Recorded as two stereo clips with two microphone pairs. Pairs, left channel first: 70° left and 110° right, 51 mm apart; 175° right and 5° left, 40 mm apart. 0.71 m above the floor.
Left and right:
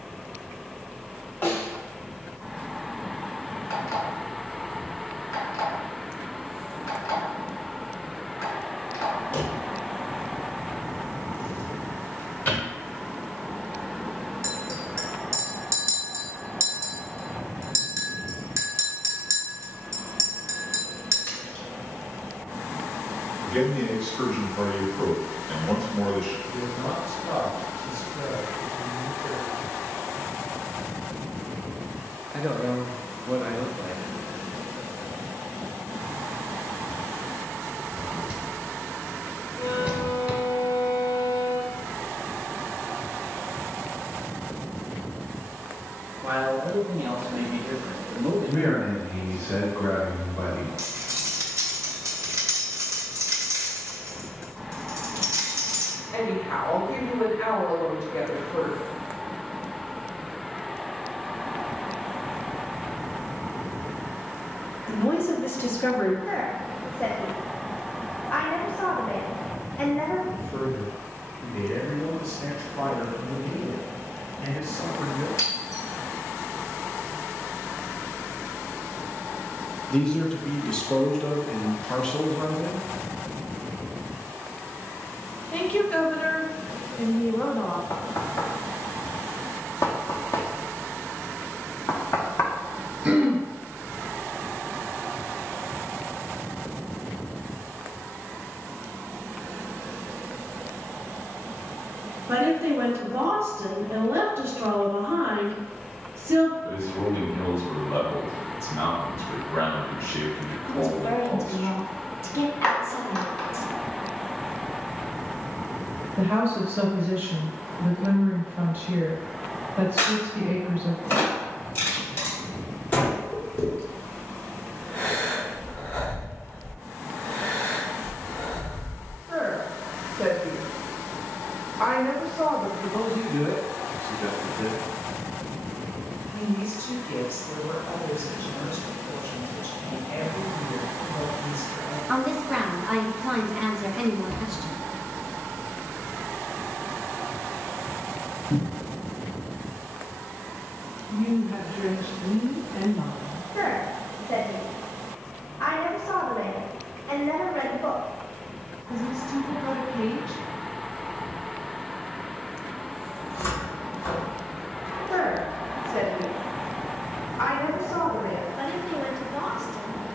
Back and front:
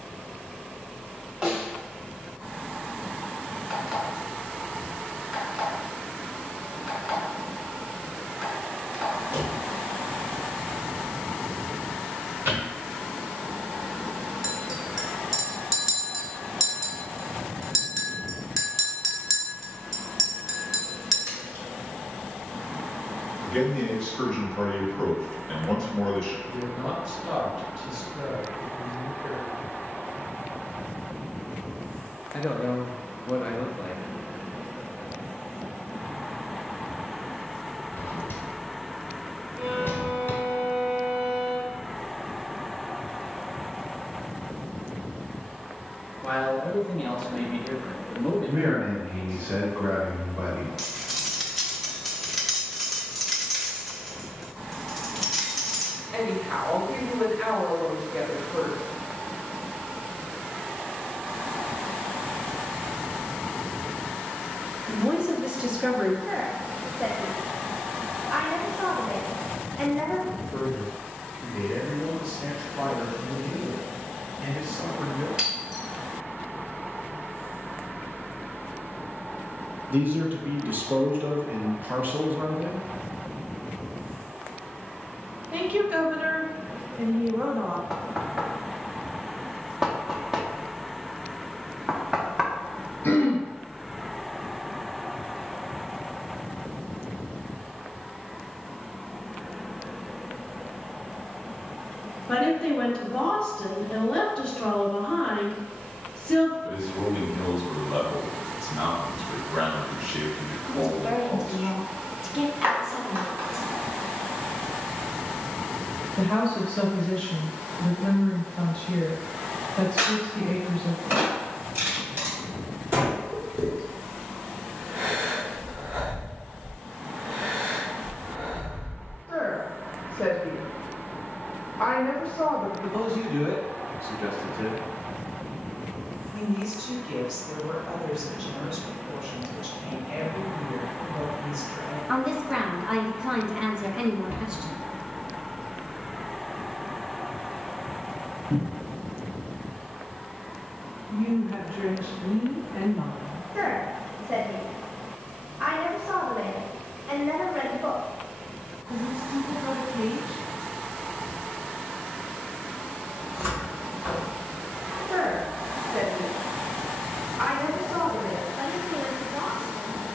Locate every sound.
1.4 s a snare drum: 60° left, 1.0 m
3.7 s an alarm clock: 80° left, 1.4 m
9.3 s a drawer: 25° left, 1.5 m
14.4 s a clink: 80° right, 0.8 m
21.3 s a splash: 10° left, 1.3 m
23.4 s a man speaking: 130° left, 1.2 m
26.5 s a man speaking: 65° left, 1.3 m
32.3 s a man speaking: 175° right, 0.5 m
37.9 s a drawer: 165° right, 1.0 m
39.6 s a violin: 65° left, 0.7 m
46.2 s a man speaking: 100° right, 0.9 m
48.5 s a man speaking: 10° left, 1.6 m
50.8 s cutlery clinking: 85° right, 0.7 m
56.1 s a woman speaking: 90° left, 1.0 m
64.9 s a woman speaking: 60° left, 0.8 m
66.2 s a woman speaking: 65° left, 0.7 m
70.3 s a man speaking: 80° left, 1.4 m
75.4 s breaking glass: 65° left, 1.7 m
79.9 s a man speaking: straight ahead, 0.7 m
85.5 s a woman speaking: 25° left, 0.7 m
87.9 s knocking: 80° left, 0.5 m
93.0 s throat clearing: 170° right, 1.1 m
102.3 s a woman speaking: 105° right, 0.8 m
106.6 s a man speaking: 70° left, 1.8 m
110.7 s a woman speaking: 80° left, 1.0 m
112.6 s a clap: 5° right, 1.3 m
116.2 s a woman speaking: 120° right, 1.1 m
120.0 s a crack: 30° left, 1.8 m
122.9 s breathing: 15° left, 1.3 m
129.3 s a woman speaking: 160° left, 0.9 m
132.8 s a man speaking: 35° left, 1.7 m
136.3 s a woman speaking: 75° left, 1.5 m
142.1 s a woman speaking: 35° right, 0.6 m
144.3 s a cupboard door: 15° right, 0.9 m
148.5 s a cupboard door: 15° left, 0.7 m
151.1 s a woman speaking: 40° left, 1.6 m
153.5 s a woman speaking: 50° left, 1.9 m
158.9 s a woman speaking: 5° left, 0.7 m
163.2 s a cupboard door: 40° left, 1.9 m
165.1 s a woman speaking: 75° left, 1.8 m
168.6 s a woman speaking: 10° right, 0.9 m